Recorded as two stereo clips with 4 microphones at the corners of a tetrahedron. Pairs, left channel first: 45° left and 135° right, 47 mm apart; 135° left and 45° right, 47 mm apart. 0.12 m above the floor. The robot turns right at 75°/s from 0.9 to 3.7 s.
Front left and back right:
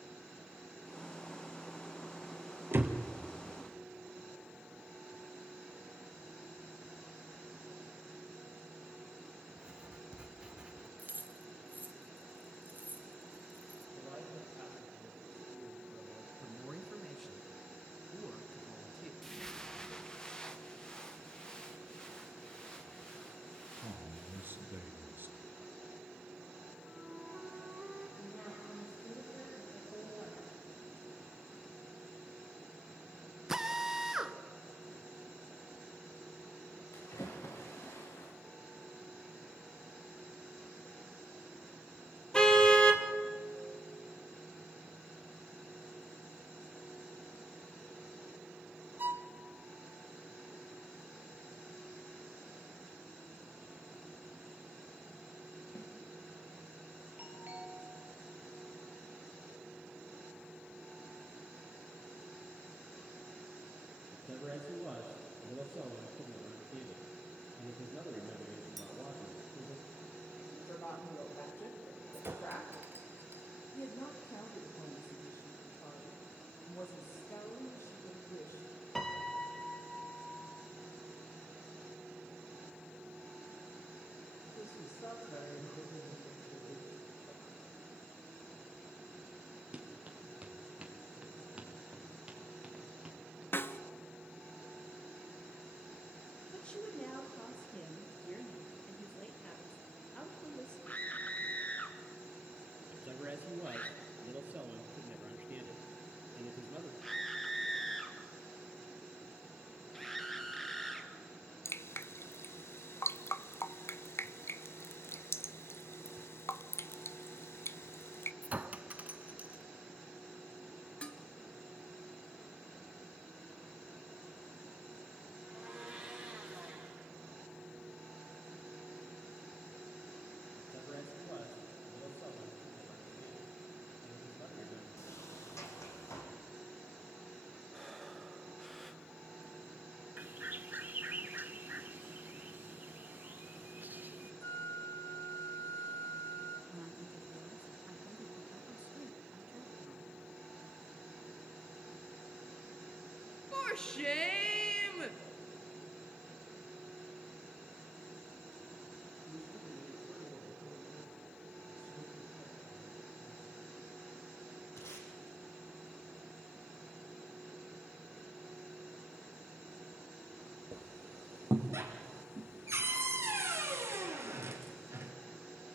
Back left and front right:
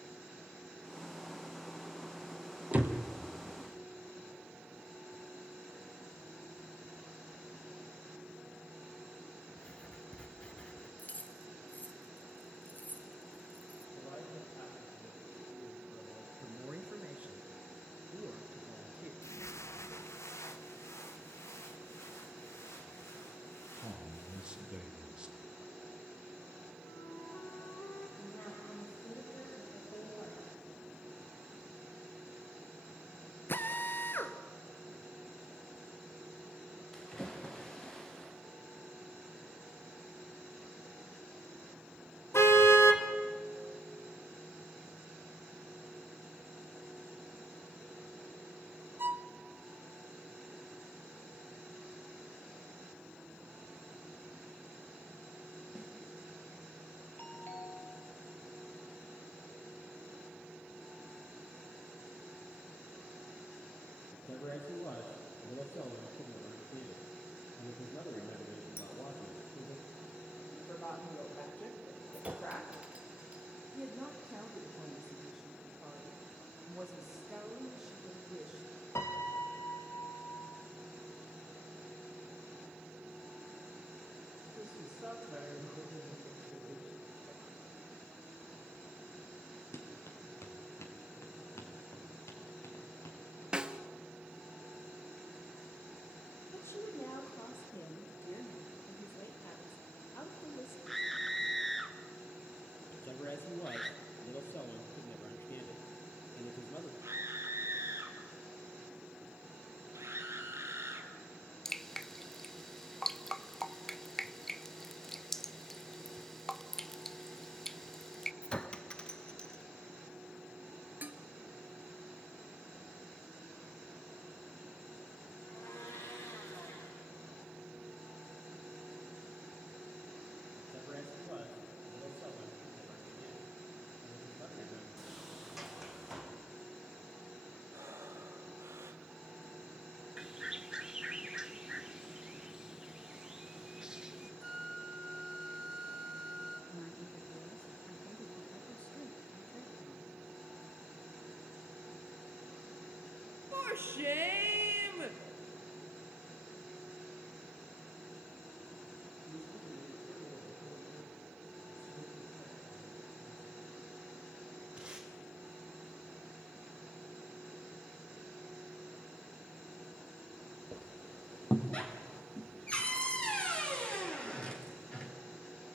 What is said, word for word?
Whatever as he was, a little seldom could not understand it. And with his mother remembering about watches, was it? He'd forgotten the old hatchet, the crack. He had not counted upon this addition to the party, and was as scowling as she could wish. This was satire and hoping of consideration. She would now cross him, dear him, and his late habits, out of the list. Clever as he was, little Selwyn could never understand it, and if his mother... For shame!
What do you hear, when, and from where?
2.7 s a door slam: 100° right, 2.5 m; by 3.0 s 75° right, 2.5 m
9.6 s writing: 175° left, 1.2 m
11.0 s keys jangling: 175° right, 1.5 m
14.0 s a man speaking: 115° left, 4 m
16.4 s a man speaking: 35° right, 1.9 m
19.2 s footsteps: 130° left, 0.6 m; by 24.8 s 115° left, 7.5 m
23.8 s a man speaking: 105° right, 2.5 m
26.8 s a flute: 150° left, 7 m
28.2 s a woman speaking: 110° left, 6.5 m
33.5 s a drill: 150° left, 1.5 m
36.9 s a splash: 60° left, 5.5 m
42.3 s a car horn: 115° left, 2.5 m
49.0 s a violin: 85° right, 1.1 m
55.8 s a snare drum: 45° left, 6 m
57.2 s a doorbell: 175° left, 3 m
64.1 s a man speaking: 130° left, 4 m
68.8 s a clink: 140° left, 1.5 m
70.4 s a woman speaking: 80° left, 6.5 m
72.1 s a clink: 105° right, 1.9 m
73.7 s a woman speaking: 40° left, 5 m
79.0 s a piano: 130° left, 2.5 m
84.5 s a woman speaking: 30° left, 7.5 m
89.7 s running footsteps: 160° left, 3.5 m; by 93.4 s 150° left, 6 m
93.5 s a snare drum: 25° left, 1.0 m
96.5 s a woman speaking: 110° left, 3.5 m
100.9 s a scream: 55° left, 1.2 m
102.9 s a man speaking: 175° left, 3 m
107.0 s a scream: 40° right, 3 m
111.7 s dripping: 55° left, 0.6 m
118.4 s a clink: 165° right, 0.8 m
121.0 s dishes clattering: 10° right, 1.3 m
125.4 s a blender: 150° left, 5 m
130.6 s a man speaking: 10° left, 7.5 m
135.0 s a sliding door: 45° left, 3 m
137.7 s breathing: 40° right, 1.5 m
140.2 s a bird: 110° right, 0.5 m
144.4 s a flute: 35° left, 1.0 m
146.7 s a woman speaking: 170° right, 1.7 m
153.5 s a shout: 25° right, 2.5 m
159.3 s a man speaking: 100° left, 9 m
164.8 s tape being pulled: 25° left, 5 m
170.7 s a squeak: 155° right, 3 m